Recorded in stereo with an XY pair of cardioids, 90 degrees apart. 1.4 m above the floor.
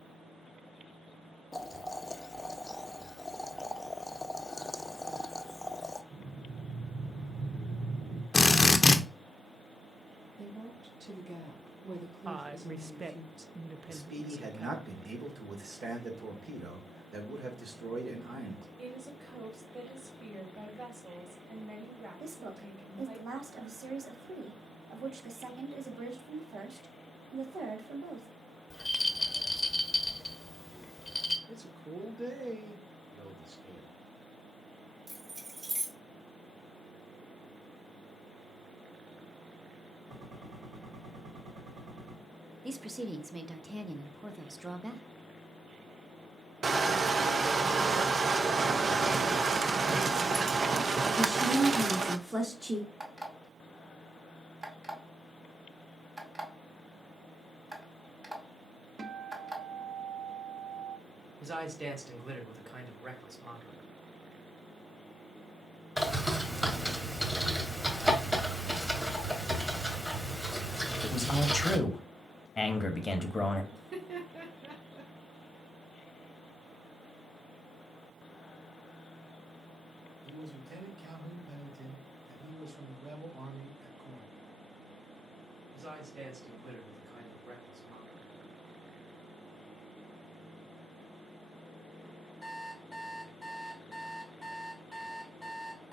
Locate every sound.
1.5 s boiling: 15° left, 0.6 m
6.1 s breathing: 60° right, 0.9 m
8.3 s a drill: 20° left, 0.7 m
10.4 s a woman speaking: 70° right, 1.8 m
12.2 s a woman speaking: 30° right, 0.6 m
13.9 s a man speaking: 60° right, 1.4 m
18.8 s a woman speaking: 55° right, 3 m
22.2 s a woman speaking: 70° right, 1.1 m
28.7 s a rattle: 10° left, 0.9 m
31.5 s a man speaking: 40° right, 1.0 m
35.1 s keys jangling: 45° right, 2 m
40.1 s a gunshot: 65° right, 3 m
42.6 s a woman speaking: 20° right, 0.8 m
46.6 s crushing: 45° right, 0.6 m
51.2 s a woman speaking: 10° right, 1.0 m
53.0 s an alarm clock: 40° right, 3 m
59.0 s a guitar: 45° right, 0.8 m
61.4 s a man speaking: 30° right, 1.9 m
66.0 s a bird: 10° right, 1.6 m
71.0 s a man speaking: 25° left, 0.9 m
73.7 s laughter: 45° right, 1.0 m
80.2 s a man speaking: 45° right, 1.8 m
85.7 s a man speaking: 50° right, 2 m
92.4 s an alarm clock: straight ahead, 1.5 m